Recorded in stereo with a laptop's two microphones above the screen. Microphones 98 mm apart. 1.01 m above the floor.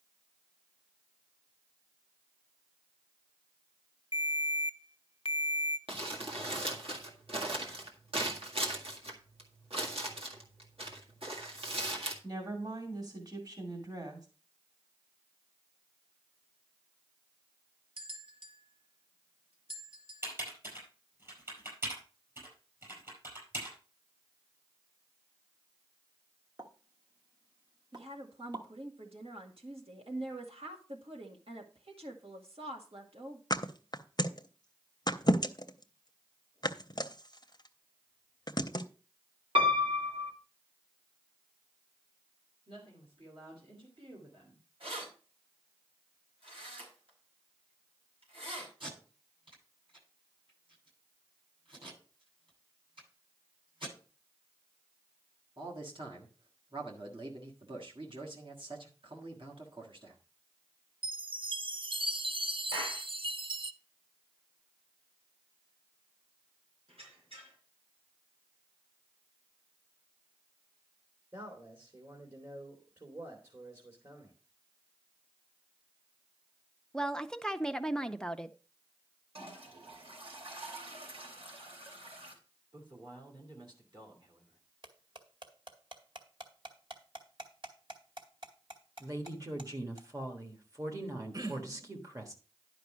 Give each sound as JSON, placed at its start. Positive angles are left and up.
{"t": 4.1, "sound": "a ringtone", "side_deg": 60, "distance_m": 1.0}
{"t": 5.9, "sound": "crumpling", "side_deg": -70, "distance_m": 1.8}
{"t": 12.2, "sound": "a woman speaking", "side_deg": -40, "distance_m": 2.5}
{"t": 18.0, "sound": "a bell", "side_deg": -70, "distance_m": 2.0}
{"t": 20.2, "sound": "typing on a keyboard", "side_deg": -25, "distance_m": 4.5}
{"t": 26.6, "sound": "a pop", "side_deg": -45, "distance_m": 0.8}
{"t": 27.9, "sound": "a woman speaking", "side_deg": -70, "distance_m": 2.0}
{"t": 33.5, "sound": "a thud", "side_deg": 45, "distance_m": 0.5}
{"t": 39.5, "sound": "a piano", "side_deg": -70, "distance_m": 2.0}
{"t": 42.7, "sound": "a woman speaking", "side_deg": -65, "distance_m": 2.5}
{"t": 44.8, "sound": "keys jangling", "side_deg": -70, "distance_m": 4.5}
{"t": 48.8, "sound": "tape being pulled", "side_deg": -55, "distance_m": 8.0}
{"t": 55.6, "sound": "a man speaking", "side_deg": -60, "distance_m": 1.5}
{"t": 61.0, "sound": "a chime", "side_deg": -60, "distance_m": 0.7}
{"t": 62.7, "sound": "a clap", "side_deg": -45, "distance_m": 4.0}
{"t": 66.9, "sound": "a squeak", "side_deg": -75, "distance_m": 4.0}
{"t": 71.3, "sound": "a man speaking", "side_deg": -50, "distance_m": 2.5}
{"t": 76.9, "sound": "a woman speaking", "side_deg": 10, "distance_m": 0.6}
{"t": 79.3, "sound": "a toilet flushing", "side_deg": -70, "distance_m": 3.5}
{"t": 82.7, "sound": "a man speaking", "side_deg": -50, "distance_m": 2.5}
{"t": 84.8, "sound": "cutlery clinking", "side_deg": -55, "distance_m": 2.0}
{"t": 89.0, "sound": "a woman speaking", "side_deg": -35, "distance_m": 1.5}
{"t": 91.3, "sound": "throat clearing", "side_deg": -45, "distance_m": 3.5}